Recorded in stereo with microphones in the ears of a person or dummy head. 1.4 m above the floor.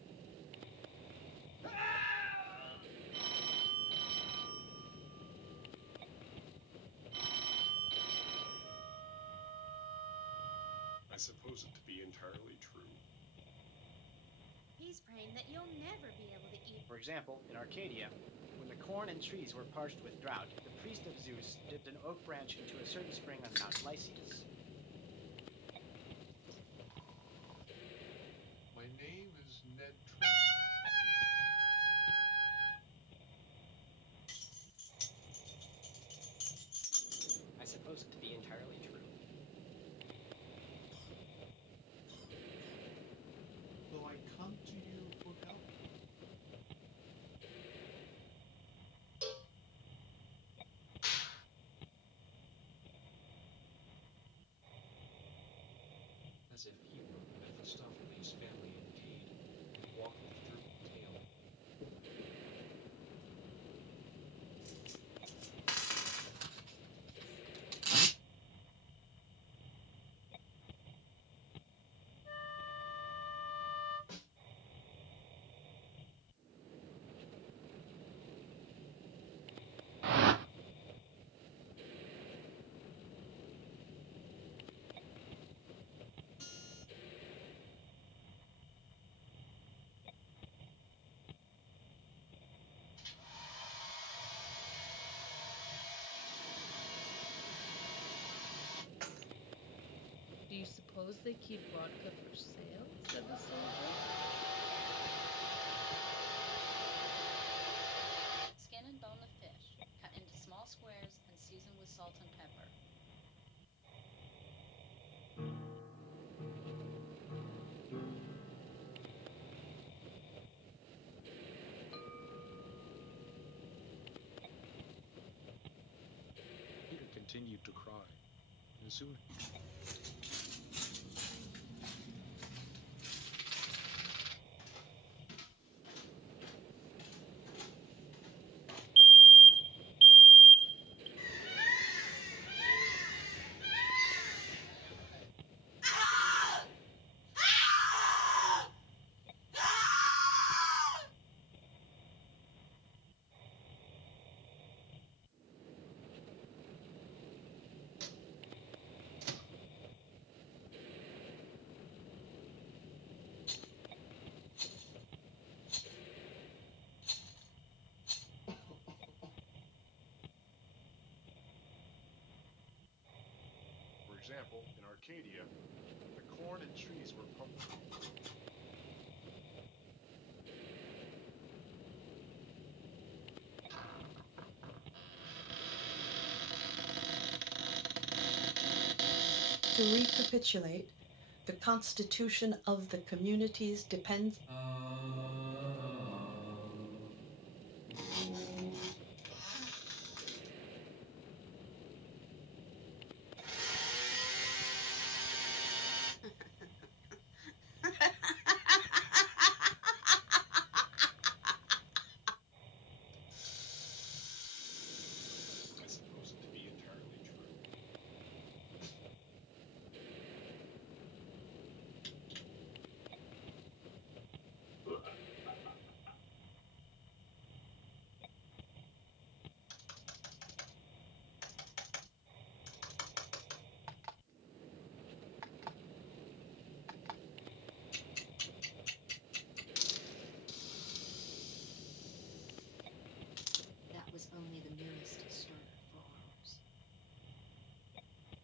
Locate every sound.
1.6 s a scream: 35° left (ahead or behind), 4.5 m; by 2.8 s 40° left (ahead or behind), 5.5 m
3.1 s a phone ringing: 25° right (ahead or behind), 0.7 m
8.6 s a flute: 30° right (ahead or behind), 0.7 m
11.1 s a man speaking: 65° left (ahead or behind), 1.5 m
14.8 s a woman speaking: 55° right (ahead or behind), 0.8 m
16.9 s a man speaking: 10° right (ahead or behind), 1.0 m
23.4 s a crack: 10° left (ahead or behind), 1.0 m
28.7 s a man speaking: 35° left (ahead or behind), 1.6 m
30.2 s a trumpet: 30° right (ahead or behind), 1.5 m
34.3 s keys jangling: 35° left (ahead or behind), 4 m
37.6 s a man speaking: 15° left (ahead or behind), 1.1 m
40.9 s a cough: 10° right (ahead or behind), 1.5 m
43.9 s a man speaking: 35° left (ahead or behind), 2 m
49.2 s a cowbell: 5° right (ahead or behind), 1.7 m
51.0 s a gunshot: 50° left (ahead or behind), 0.7 m
56.5 s a man speaking: 40° left (ahead or behind), 5.5 m
61.8 s a dropped coin: 15° left (ahead or behind), 1.9 m
66.2 s tearing paper: 25° right (ahead or behind), 0.8 m
72.2 s a flute: 40° left (ahead or behind), 2.5 m
74.1 s a snare drum: 45° left (ahead or behind), 3.5 m
80.0 s a whoosh: 65° right (ahead or behind), 0.5 m
86.4 s a guitar: 45° left (ahead or behind), 4 m
93.0 s a hair dryer: 25° left (ahead or behind), 2.5 m
99.0 s keys jangling: 50° right (ahead or behind), 0.7 m
100.5 s a woman speaking: 50° left (ahead or behind), 0.5 m
103.0 s a hair dryer: 25° left (ahead or behind), 3 m
108.6 s a woman speaking: 5° left (ahead or behind), 1.6 m
115.4 s a piano: 15° left (ahead or behind), 0.7 m
121.9 s a clink: 5° left (ahead or behind), 2.5 m
126.9 s a man speaking: 70° left (ahead or behind), 0.6 m
129.3 s footsteps: centre (ahead or behind), 2.0 m; by 134.1 s 5° left (ahead or behind), 2.5 m
133.1 s a rattle: 25° right (ahead or behind), 1.2 m
134.4 s footsteps: 35° left (ahead or behind), 2.5 m; by 138.9 s 10° left (ahead or behind), 1.7 m
139.0 s a fire alarm: centre (ahead or behind), 1.3 m
141.2 s a bird: 30° left (ahead or behind), 4 m
145.8 s a scream: 50° left (ahead or behind), 5 m
158.0 s a microwave: 75° right (ahead or behind), 0.8 m
163.5 s a rattle: 15° left (ahead or behind), 0.6 m
168.5 s a cough: 30° left (ahead or behind), 1.8 m
174.1 s a man speaking: 5° left (ahead or behind), 1.3 m
177.6 s a zipper: 50° left (ahead or behind), 5 m
183.7 s a cupboard door: 65° right (ahead or behind), 0.9 m
189.7 s a woman speaking: 30° right (ahead or behind), 1.4 m
194.5 s singing: 5° right (ahead or behind), 1.3 m
197.9 s a squeak: 20° left (ahead or behind), 2.0 m
203.4 s a blender: 5° right (ahead or behind), 1.7 m
206.2 s laughter: 65° left (ahead or behind), 1.2 m
213.1 s a running tap: 65° left (ahead or behind), 1.9 m
215.8 s a man speaking: 45° left (ahead or behind), 5 m
218.8 s a snare drum: 60° left (ahead or behind), 3.5 m
222.0 s crushing: 35° left (ahead or behind), 4 m
224.8 s laughter: 50° left (ahead or behind), 0.9 m
229.7 s typing on a keyboard: 45° left (ahead or behind), 2.0 m
233.9 s an alarm clock: 15° right (ahead or behind), 0.6 m
237.9 s ticking: 55° left (ahead or behind), 3 m
239.8 s a hiss: 75° left (ahead or behind), 1.1 m
243.9 s a woman speaking: 35° left (ahead or behind), 3.5 m